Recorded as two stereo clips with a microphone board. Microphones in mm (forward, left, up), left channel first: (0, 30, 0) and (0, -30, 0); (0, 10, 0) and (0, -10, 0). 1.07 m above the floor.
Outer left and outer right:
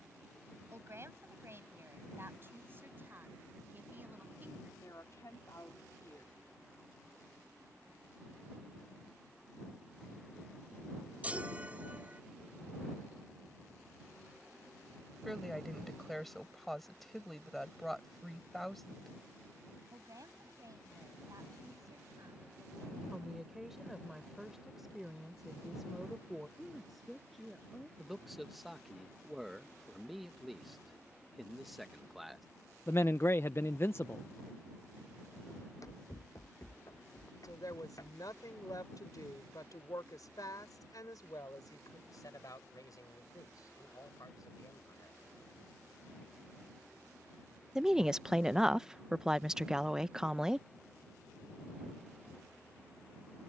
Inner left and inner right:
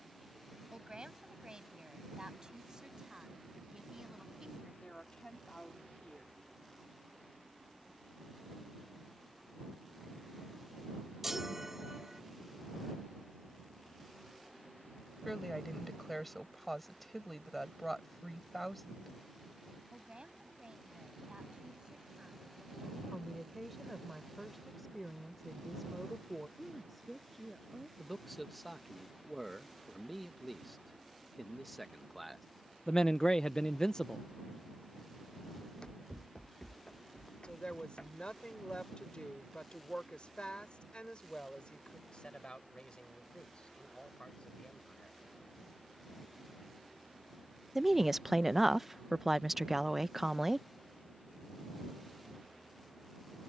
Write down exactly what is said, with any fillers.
Well, Graham from the Graybeard got two Sir Tuck and gave me a little finger. There are ten thousand here. Surely I didn't declare so positively that I'd brought three thousand. Well, Graham from the Graybeard got two Sir Tuck. On the occasion of my first experience in this mode of war, the books of Saki were, for me at least, in the second class. The men in gray had been invincible. So there was nothing left to do but to work as fast and as well as he could. Set about raising recruits in all parts of the empire. The meaning is plain enough, replied Mister Galloway calmly.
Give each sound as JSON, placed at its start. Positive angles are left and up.
{"t": 0.7, "sound": "a woman speaking", "side_deg": -50}
{"t": 4.8, "sound": "a woman speaking", "side_deg": 60}
{"t": 11.2, "sound": "a chime", "side_deg": -25}
{"t": 15.2, "sound": "a woman speaking", "side_deg": 5}
{"t": 19.9, "sound": "a woman speaking", "side_deg": -70}
{"t": 23.1, "sound": "a woman speaking", "side_deg": -5}
{"t": 26.6, "sound": "a woman speaking", "side_deg": 5}
{"t": 28.0, "sound": "a man speaking", "side_deg": 0}
{"t": 32.9, "sound": "a man speaking", "side_deg": 45}
{"t": 35.6, "sound": "running footsteps", "side_deg": 65}
{"t": 37.4, "sound": "a woman speaking", "side_deg": 85}
{"t": 42.1, "sound": "a man speaking", "side_deg": 75}
{"t": 47.8, "sound": "a woman speaking", "side_deg": -10}